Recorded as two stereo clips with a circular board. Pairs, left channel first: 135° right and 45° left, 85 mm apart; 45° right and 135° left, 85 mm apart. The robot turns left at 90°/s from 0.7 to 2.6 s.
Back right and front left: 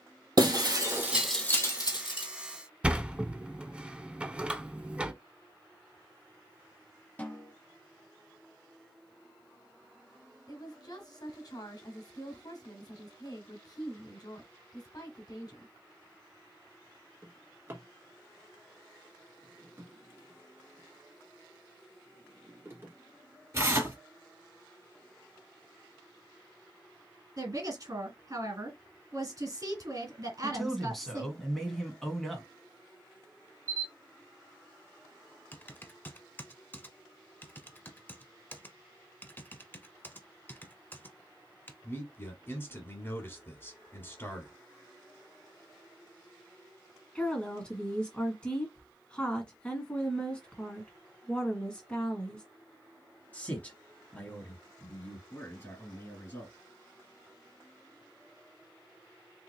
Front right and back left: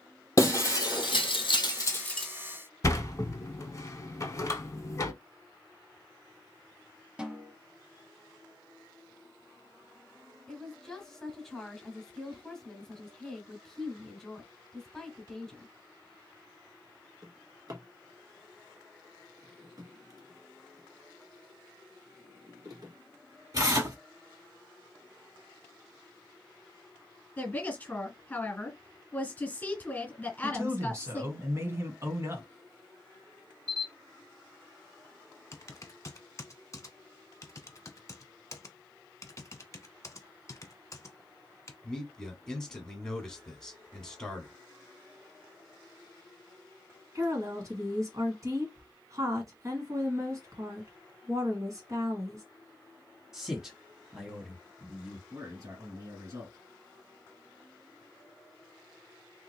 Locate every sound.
0.4 s breaking glass: 5° left, 1.1 m; by 2.3 s 135° right, 1.1 m
2.8 s a sliding door: 25° right, 0.7 m
7.2 s a snare drum: 170° right, 1.1 m
10.5 s a woman speaking: 125° right, 1.5 m
17.2 s a drawer: 100° left, 1.2 m
23.5 s tearing paper: 95° left, 2 m
27.4 s a woman speaking: 25° left, 1.9 m
30.4 s a man speaking: 140° left, 1.3 m
33.7 s a camera shutter: 100° left, 1.6 m
35.5 s typing on a keyboard: 80° right, 0.8 m
41.8 s a man speaking: 120° right, 1.4 m
47.1 s a woman speaking: 155° left, 1.7 m
53.3 s a man speaking: 150° right, 1.0 m
55.3 s a man speaking: 175° left, 2 m